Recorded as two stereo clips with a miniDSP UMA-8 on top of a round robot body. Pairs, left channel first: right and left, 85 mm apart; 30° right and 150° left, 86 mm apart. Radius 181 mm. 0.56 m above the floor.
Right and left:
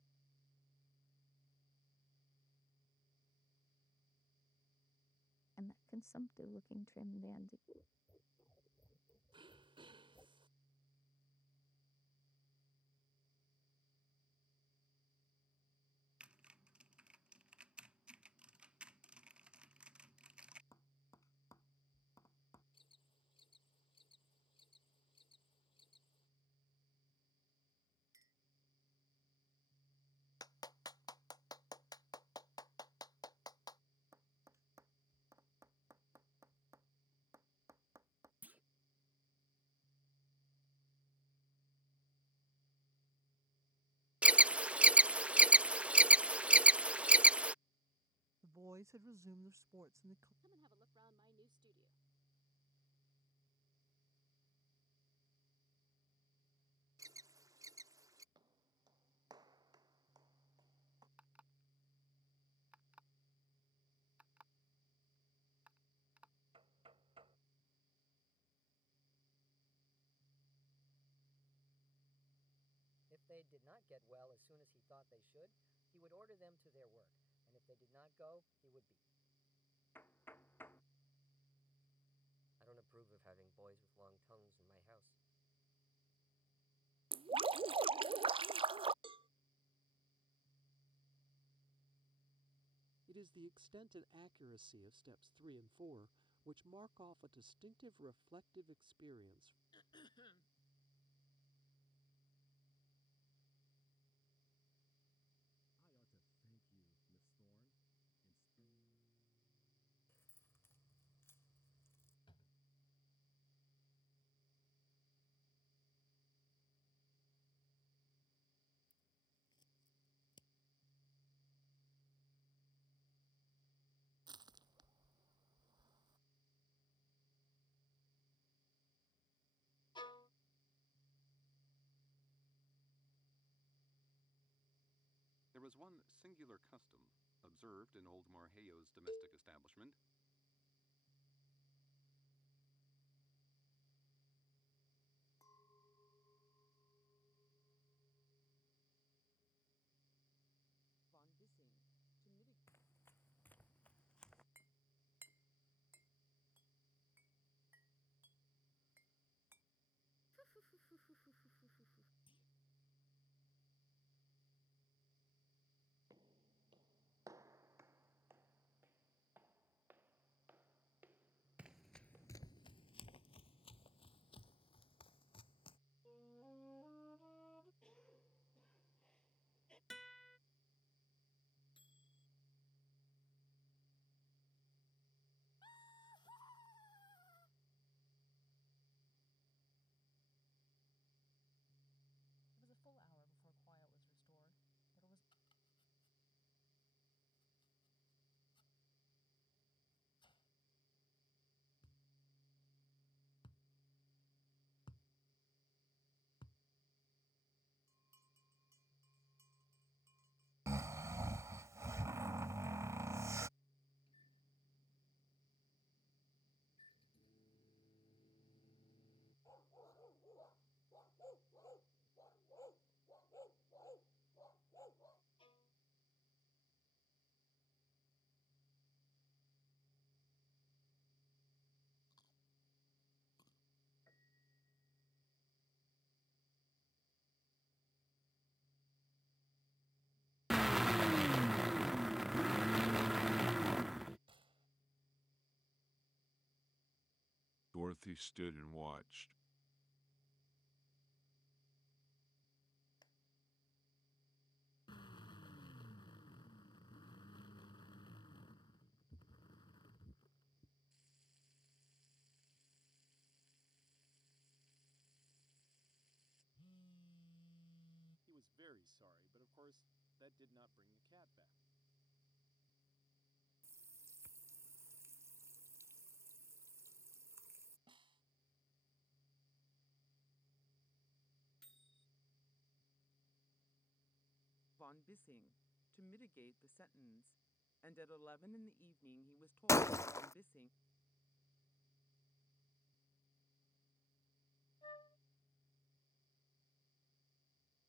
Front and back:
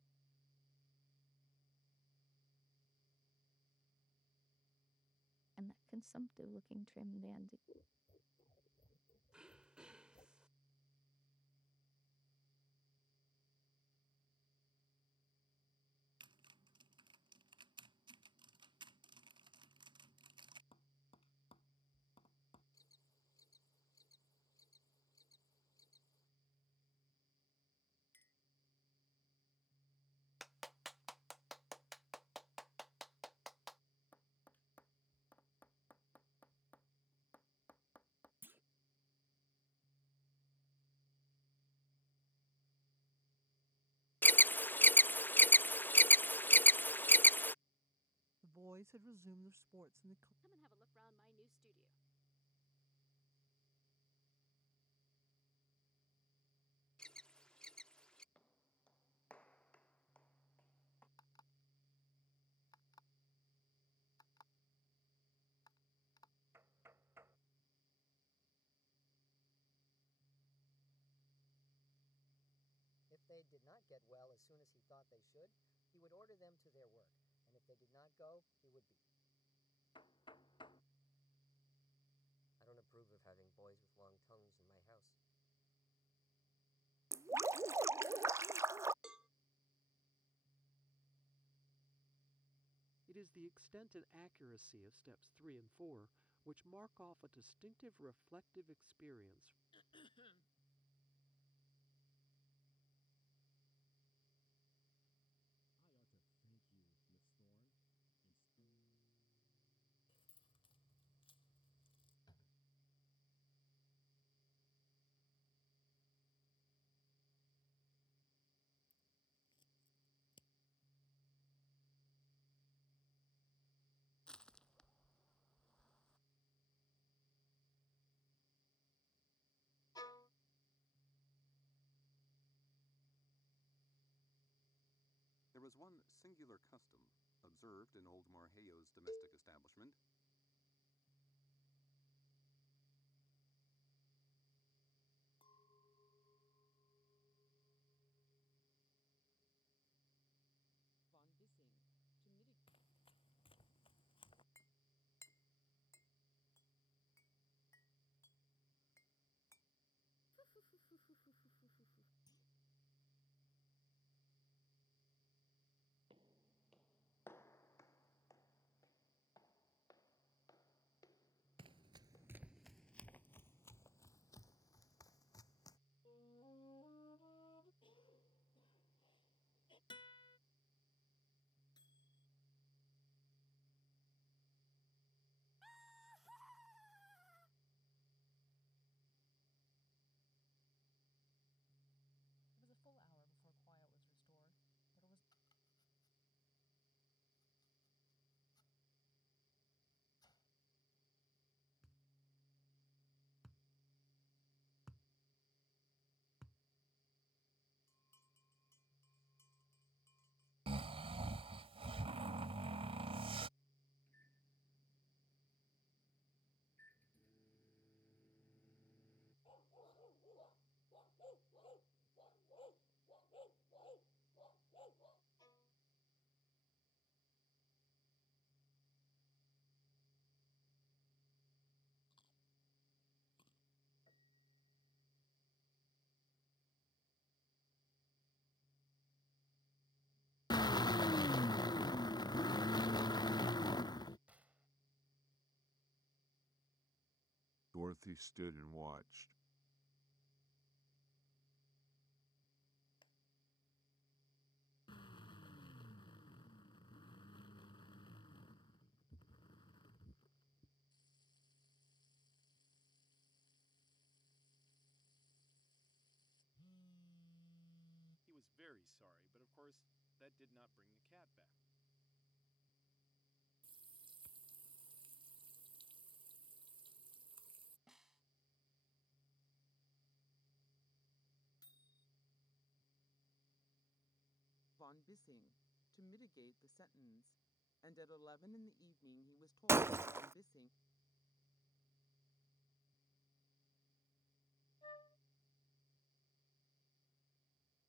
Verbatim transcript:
And that consumptive-looking trim dandy. Had resumed their sports in the cl- Come and have a look around my new studio. If they did not get well as soon as he thought they should, he would order them to their work. And if they did not go, he would beat them. I don't approve of having boys with long tongues in my house. It is the extent and accuracy of steps three and four which mark off a distinctive reflective experience. There was one singular custom observed in old Marheyo's domestic establishment. Von Bissing committed. It was a full hour before quiet was restored, but it was... Dorothy stood and watched. He was very sorry, but of course, that did not bring the cat back. Von Bissing to mitigate the sentence, and at eleven in the evening he was told by Von Bissing.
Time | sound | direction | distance
5.6 | a woman speaking | 125° right | ?
7.7 | scissors | 20° right | ?
9.3 | throat clearing | 70° left | ?
16.2 | typing on a keyboard | 165° left | ?
20.7 | tapping | 35° right | ?
22.7 | an alarm | 80° right | ?
28.1 | a clink | 35° left | ?
30.4 | a clap | 120° right | ?
34.1 | tapping | 40° left | ?
38.4 | a clunk | 130° left | ?
44.2 | an alarm | 20° left | ?
48.4 | a woman speaking | 115° left | ?
50.4 | a woman speaking | 65° left | ?
57.0 | an alarm | 50° left | ?
58.4 | footsteps | 50° left | ?
61.2 | an alarm clock | 15° left | ?
66.5 | knocking | 90° left | ?
73.1 | a man speaking | 20° left | ?
80.0 | knocking | 25° right | ?
82.6 | a man speaking | 20° left | ?
87.1 | dripping | 95° left | ?
89.0 | a cowbell | 70° left | ?
93.1 | a man speaking | 75° left | ?
99.7 | throat clearing | 55° right | ?
105.8 | a man speaking | 30° right | ?
108.6 | a piano | 5° right | ?
110.1 | keys jangling | 30° right | ?
112.3 | a drawer | 65° right | ?
118.9 | scissors | 55° right | ?
124.3 | crushing | 50° left | ?
129.9 | a violin | 70° right | ?
135.5 | a man speaking | 15° left | ?
139.1 | a cowbell | 75° right | ?
145.4 | a clink | 40° right | ?
151.1 | a woman speaking | 40° right | ?
152.7 | running footsteps | 30° right | ?
154.6 | a clink | 25° left | ?
160.3 | laughter | 5° right | ?
162.3 | a clunk | 70° right | ?
166.1 | footsteps | 140° left | ?
171.6 | running footsteps | 165° left | ?
176.1 | a flute | 5° right | ?
177.8 | a cough | 10° right | ?
179.9 | a guitar | 5° right | ?
181.8 | a microwave | 70° right | ?
185.6 | laughter | 120° right | ?
192.6 | a woman speaking | 55° right | ?
195.3 | chopping | 65° right | ?
201.8 | a thud | 120° right | ?
207.9 | a bell | 30° left | ?
210.7 | snoring | 145° left | ?
214.1 | a microwave | 100° right | ?
219.4 | a dog barking | 40° right | ?
225.4 | a violin | 75° right | ?
232.1 | chewing | 50° right | ?
234.1 | a piano | 30° right | ?
240.5 | a drill | straight ahead | ?
244.3 | a gunshot | 75° left | ?
247.7 | a man speaking | 175° left | ?
253.0 | a clap | 55° right | ?
254.9 | a drill | 60° right | ?
260.9 | frying | 5° left | ?
266.5 | a phone buzzing | 65° right | ?
268.3 | a man speaking | 65° left | ?
273.6 | a running tap | 145° left | ?
277.9 | a snare drum | 65° left | ?
281.6 | a microwave | 5° right | ?
284.8 | a woman speaking | 30° right | ?
289.7 | breaking glass | 150° right | ?
294.8 | a flute | 60° right | ?